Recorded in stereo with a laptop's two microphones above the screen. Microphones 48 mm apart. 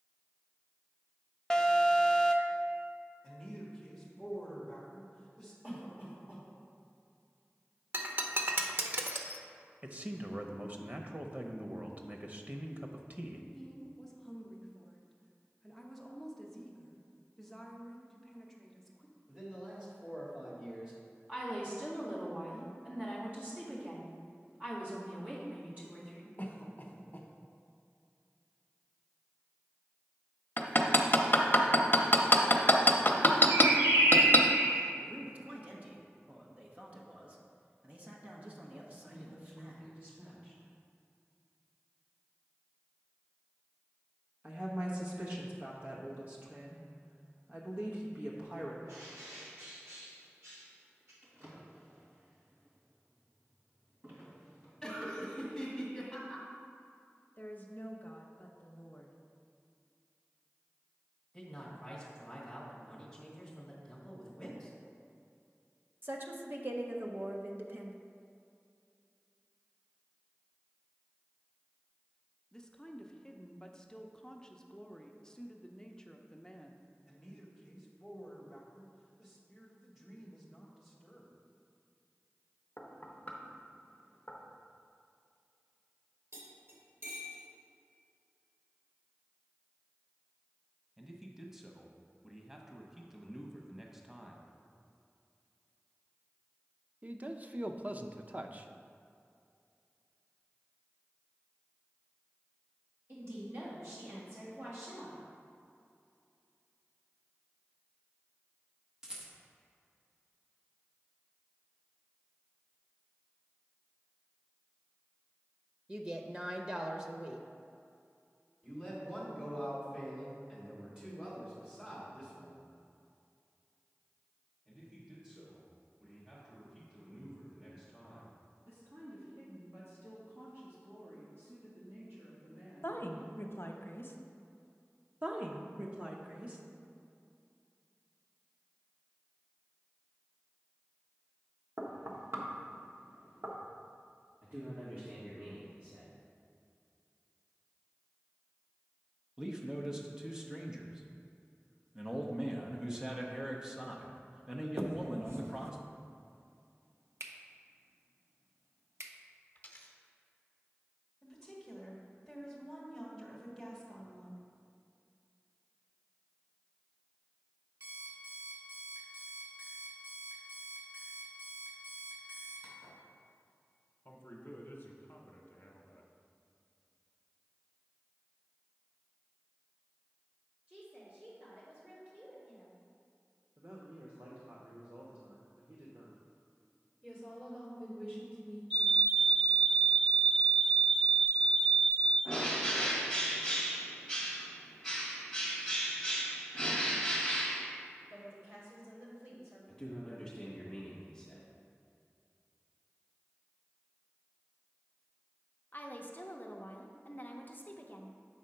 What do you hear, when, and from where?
1.5 s an alarm: 15° left (ahead or behind), 0.6 m
3.2 s a man speaking: centre (ahead or behind), 1.4 m
5.6 s a cough: 35° right (ahead or behind), 2.5 m
7.9 s breaking glass: 45° right (ahead or behind), 0.7 m
9.8 s a man speaking: 35° right (ahead or behind), 0.8 m
13.5 s a woman speaking: 5° left (ahead or behind), 0.8 m
19.3 s a man speaking: 15° right (ahead or behind), 1.5 m
21.3 s a woman speaking: 30° right (ahead or behind), 1.7 m
26.4 s a cough: 35° left (ahead or behind), 0.9 m
30.6 s hammering: 45° left (ahead or behind), 0.6 m
33.5 s a bird: 80° right, 1.0 m
35.0 s a man speaking: 30° right (ahead or behind), 0.9 m
39.0 s a woman speaking: 35° right (ahead or behind), 2.5 m
44.4 s a woman speaking: 35° right (ahead or behind), 1.2 m
48.8 s a bird: 75° right (ahead or behind), 1.9 m
51.2 s a drawer: 60° right (ahead or behind), 2 m
54.8 s laughter: 5° left (ahead or behind), 1.9 m
57.4 s a woman speaking: 40° left (ahead or behind), 0.8 m
61.3 s a man speaking: centre (ahead or behind), 1.9 m
66.0 s a woman speaking: 40° right (ahead or behind), 0.6 m
72.5 s a woman speaking: 15° left (ahead or behind), 0.5 m
77.1 s a man speaking: 5° right (ahead or behind), 1.2 m
82.8 s knocking: 30° left (ahead or behind), 0.7 m
86.3 s cutlery clinking: 80° right, 2 m
91.0 s a man speaking: 5° right (ahead or behind), 0.8 m
97.0 s a man speaking: 30° right (ahead or behind), 0.5 m
103.1 s a woman speaking: 60° right (ahead or behind), 2 m
109.0 s a rattle: 15° right (ahead or behind), 0.9 m
115.9 s a woman speaking: 25° right (ahead or behind), 0.6 m
118.6 s a man speaking: 15° right (ahead or behind), 2 m
124.7 s a man speaking: 15° right (ahead or behind), 1.7 m
128.6 s a woman speaking: 60° right (ahead or behind), 1.6 m
132.8 s a woman speaking: 50° left (ahead or behind), 0.7 m
135.2 s a woman speaking: 30° right (ahead or behind), 0.8 m
141.8 s knocking: 60° right (ahead or behind), 0.9 m
144.4 s a man speaking: 45° right (ahead or behind), 1.2 m
149.4 s a man speaking: 10° right (ahead or behind), 0.7 m
154.8 s a finger snap: 65° right (ahead or behind), 0.6 m
159.6 s a dropped coin: 35° left (ahead or behind), 0.8 m
161.2 s a woman speaking: centre (ahead or behind), 1.4 m
167.8 s an alarm clock: 80° right, 2.5 m
174.1 s a man speaking: 50° left (ahead or behind), 0.9 m
180.7 s a woman speaking: 35° right (ahead or behind), 2.5 m
183.6 s a man speaking: 65° right (ahead or behind), 1.0 m
187.0 s a woman speaking: 25° right (ahead or behind), 2.5 m
188.7 s a fire alarm: 15° right (ahead or behind), 1.7 m
192.2 s a bird: 5° left (ahead or behind), 1.6 m
198.1 s a woman speaking: 60° right (ahead or behind), 2.5 m
199.7 s a man speaking: 10° left (ahead or behind), 1.4 m
205.7 s a woman speaking: 40° left (ahead or behind), 0.6 m